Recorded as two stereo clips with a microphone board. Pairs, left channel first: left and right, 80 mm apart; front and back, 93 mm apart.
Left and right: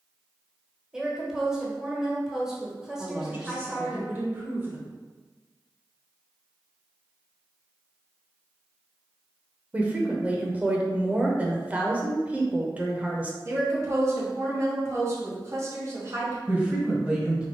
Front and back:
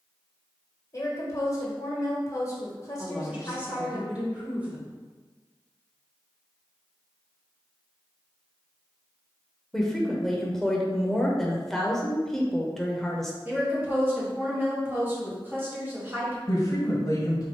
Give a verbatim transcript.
They were composed of ornamental posts with A clusters of larger high society would cardboard. improve them. We frequently employed more than a thousand people during harvest. They were composed of ornamental posts with clusters of high We frequently employ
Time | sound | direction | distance
0.9 | a woman speaking | 15° right | 1.5 m
3.0 | a woman speaking | 120° right | 1.6 m
9.7 | a woman speaking | 80° right | 0.8 m
13.4 | a woman speaking | 120° right | 2 m
16.5 | a woman speaking | 25° right | 1.5 m